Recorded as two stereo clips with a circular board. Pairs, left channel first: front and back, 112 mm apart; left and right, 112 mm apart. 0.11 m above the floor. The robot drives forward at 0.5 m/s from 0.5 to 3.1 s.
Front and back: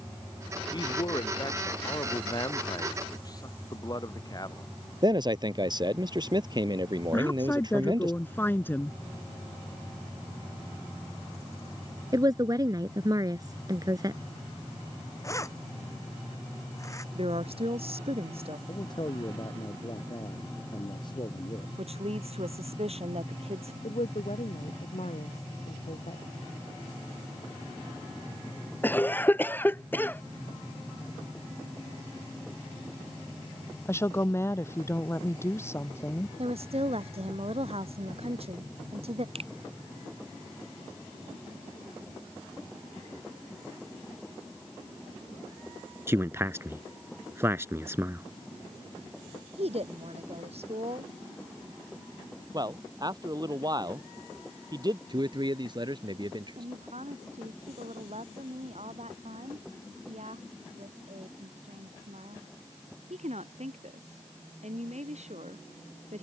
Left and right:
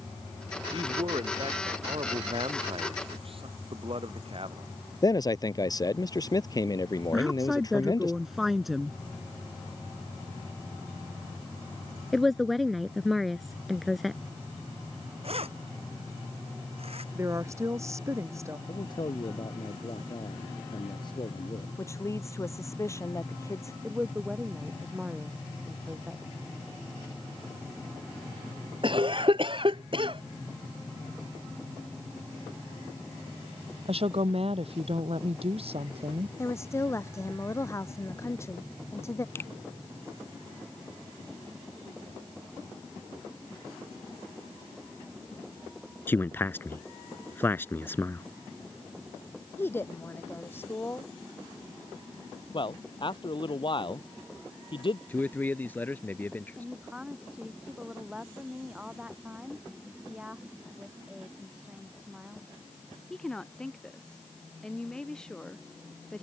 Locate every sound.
0.7 s a man speaking: 50° right; by 4.7 s 55° right
5.0 s a man speaking: 140° left
7.1 s a woman speaking: 5° right
12.1 s a woman speaking: straight behind
15.2 s keys jangling: 60° right
17.1 s a woman speaking: 155° right
18.7 s a man speaking: 45° left
21.8 s a woman speaking: 155° left
23.8 s a woman speaking: 10° right
28.8 s a cough: 70° right
33.9 s a woman speaking: 65° right
36.4 s a woman speaking: 155° left
39.4 s a finger snap: 155° left
46.1 s a man speaking: 140° left
49.6 s a woman speaking: 160° left
52.5 s a man speaking: 130° left
55.1 s a man speaking: 160° left
56.6 s a woman speaking: 170° right
63.1 s a woman speaking: 175° left